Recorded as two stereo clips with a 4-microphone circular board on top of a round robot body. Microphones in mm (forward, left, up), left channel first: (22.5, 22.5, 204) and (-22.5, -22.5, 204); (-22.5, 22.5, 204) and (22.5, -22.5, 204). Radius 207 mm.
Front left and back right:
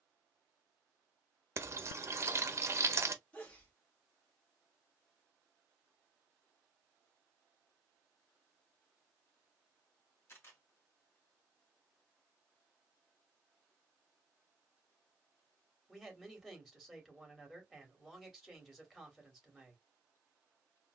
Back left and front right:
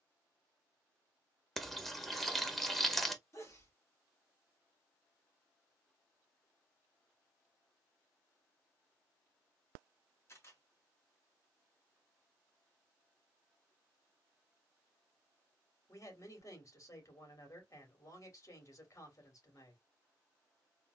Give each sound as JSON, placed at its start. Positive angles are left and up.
{"t": 1.6, "sound": "frying", "azimuth_deg": -140, "distance_m": 1.2}
{"t": 3.3, "sound": "a sneeze", "azimuth_deg": 105, "distance_m": 2.5}
{"t": 10.3, "sound": "a camera shutter", "azimuth_deg": 90, "distance_m": 2.0}
{"t": 15.9, "sound": "a man speaking", "azimuth_deg": 130, "distance_m": 2.5}